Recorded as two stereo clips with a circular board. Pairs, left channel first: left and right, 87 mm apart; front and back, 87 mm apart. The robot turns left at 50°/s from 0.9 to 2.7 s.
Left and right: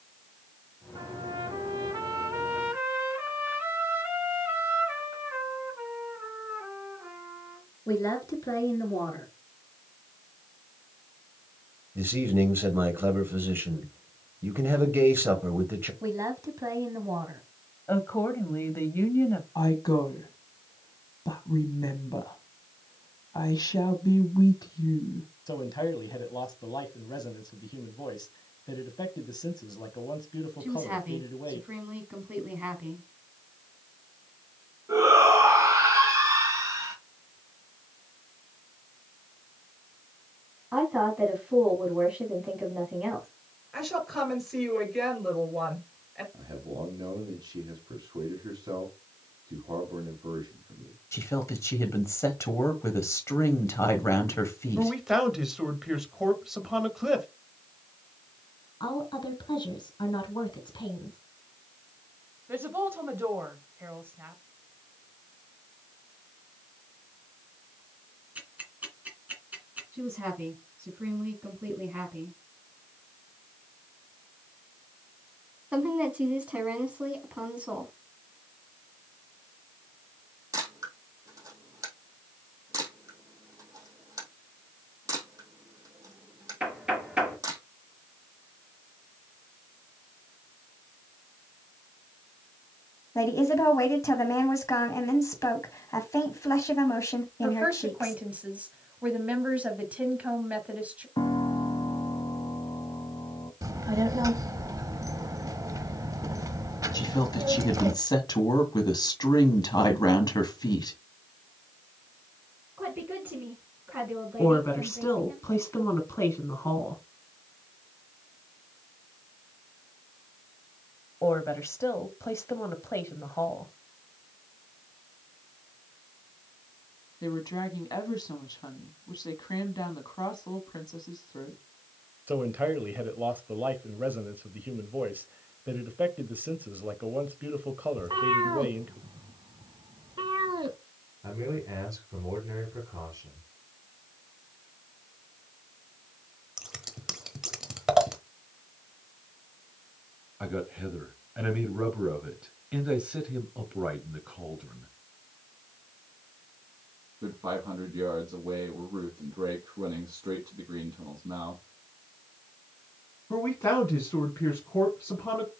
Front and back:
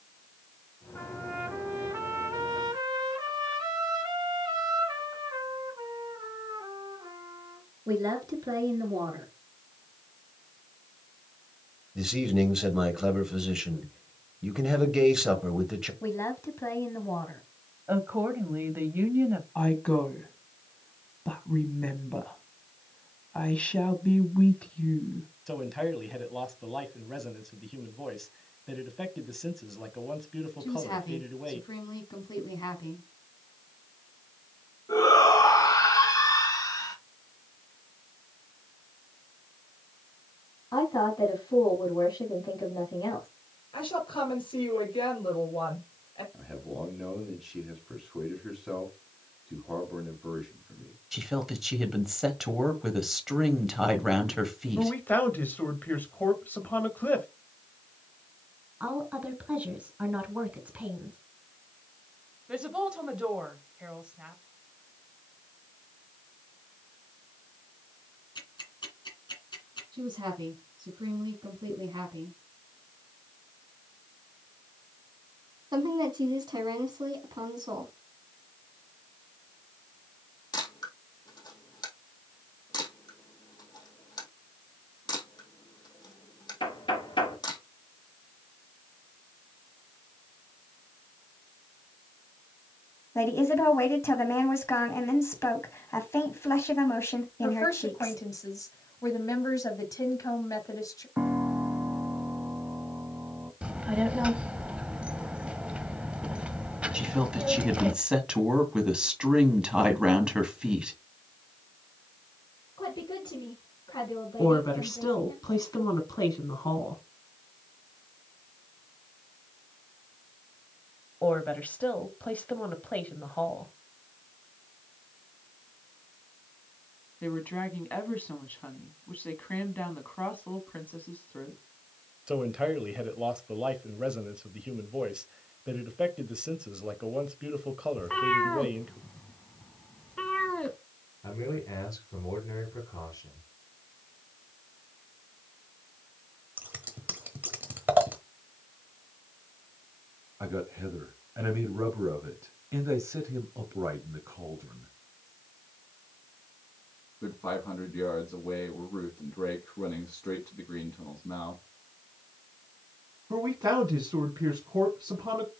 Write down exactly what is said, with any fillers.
We love to play in the water. This evening, said my clever physician, you can have a gay supper with the ch- We love to play in the water. Accordingly, the union of I go, but remember, I shall be with you. So entirely had it lost the life and resonance of the human voice that it affected the senses like a once beautiful color faded away. Supremely, completely happy. I thought that a fool would worship and think of nothing else. I shall come and see you again, little one. I have long known that she has persuaded herself to harbor an aversion for me. She felt that she had been set to work with a string tied round her feet. For we found his sword-pierced corpse upon a cliff. All other pleasures are not worth its pains. There's a bolt on the door, Carol snapped. She was happy, supremely, completely happy. Something that seizes tyrannously upon the soul. Lady Isabel waited till the man was gone and then spoke, a faint flush of emotion in her, her first cheeks. Acquaintances were the members of the Tincombe Methodist Church. I don't know. She felt that she had been set to work with a string tied round her feet. God be good to me, cried the old lady. Or better still, place them on a plate in the hall. Or better still, place them on a plate in the hall. They were dragging ever so much honey, which they crammed down the cross old princess's throat. So entirely had it lost the life and resonance of the human voice that it affected the senses like a once beautiful color faded away into... I merely ask from ordinary precaution. I got heather, and I made rubber of it, and I set him upright in the cauldron. Good five hundred yards away were Ruth and Drake running straight to the green tunnel's mouth. For we found his sword-pierced corpse upon a...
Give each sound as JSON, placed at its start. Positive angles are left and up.
{"t": 0.9, "sound": "a trumpet", "azimuth_deg": -70, "distance_m": 3.0}
{"t": 7.9, "sound": "a woman speaking", "azimuth_deg": 140, "distance_m": 3.5}
{"t": 11.9, "sound": "a man speaking", "azimuth_deg": -105, "distance_m": 1.6}
{"t": 16.0, "sound": "a woman speaking", "azimuth_deg": -50, "distance_m": 1.5}
{"t": 17.9, "sound": "a woman speaking", "azimuth_deg": 135, "distance_m": 1.2}
{"t": 19.6, "sound": "a woman speaking", "azimuth_deg": 75, "distance_m": 1.6}
{"t": 25.5, "sound": "a man speaking", "azimuth_deg": 90, "distance_m": 1.6}
{"t": 30.6, "sound": "a woman speaking", "azimuth_deg": -20, "distance_m": 2.5}
{"t": 34.9, "sound": "a shout", "azimuth_deg": -40, "distance_m": 3.5}
{"t": 40.7, "sound": "a woman speaking", "azimuth_deg": -15, "distance_m": 2.0}
{"t": 43.7, "sound": "a woman speaking", "azimuth_deg": 0, "distance_m": 4.5}
{"t": 46.3, "sound": "a man speaking", "azimuth_deg": -85, "distance_m": 2.0}
{"t": 51.1, "sound": "a woman speaking", "azimuth_deg": 95, "distance_m": 1.7}
{"t": 54.8, "sound": "a man speaking", "azimuth_deg": -15, "distance_m": 1.4}
{"t": 58.8, "sound": "a woman speaking", "azimuth_deg": 110, "distance_m": 2.5}
{"t": 62.5, "sound": "a woman speaking", "azimuth_deg": -115, "distance_m": 1.5}
{"t": 68.3, "sound": "ticking", "azimuth_deg": -20, "distance_m": 2.0}
{"t": 69.9, "sound": "a woman speaking", "azimuth_deg": -150, "distance_m": 3.0}
{"t": 75.7, "sound": "a woman speaking", "azimuth_deg": -160, "distance_m": 2.5}
{"t": 80.5, "sound": "a camera shutter", "azimuth_deg": -40, "distance_m": 3.0}
{"t": 86.6, "sound": "knocking", "azimuth_deg": -10, "distance_m": 4.0}
{"t": 93.2, "sound": "a woman speaking", "azimuth_deg": 50, "distance_m": 2.0}
{"t": 97.4, "sound": "a woman speaking", "azimuth_deg": -20, "distance_m": 1.7}
{"t": 101.2, "sound": "a piano", "azimuth_deg": 110, "distance_m": 1.1}
{"t": 103.6, "sound": "a child speaking", "azimuth_deg": -110, "distance_m": 0.7}
{"t": 106.9, "sound": "a woman speaking", "azimuth_deg": 105, "distance_m": 2.0}
{"t": 112.8, "sound": "a woman speaking", "azimuth_deg": -25, "distance_m": 3.5}
{"t": 114.4, "sound": "a woman speaking", "azimuth_deg": 35, "distance_m": 2.5}
{"t": 121.2, "sound": "a woman speaking", "azimuth_deg": 60, "distance_m": 1.4}
{"t": 127.2, "sound": "a woman speaking", "azimuth_deg": 70, "distance_m": 1.8}
{"t": 132.3, "sound": "a man speaking", "azimuth_deg": -115, "distance_m": 1.0}
{"t": 138.0, "sound": "a cat meowing", "azimuth_deg": -75, "distance_m": 0.7}
{"t": 141.2, "sound": "a man speaking", "azimuth_deg": -45, "distance_m": 4.5}
{"t": 146.6, "sound": "scissors", "azimuth_deg": -160, "distance_m": 1.3}
{"t": 150.4, "sound": "a man speaking", "azimuth_deg": -155, "distance_m": 1.4}
{"t": 157.2, "sound": "a man speaking", "azimuth_deg": -50, "distance_m": 2.5}
{"t": 163.3, "sound": "a man speaking", "azimuth_deg": 145, "distance_m": 2.5}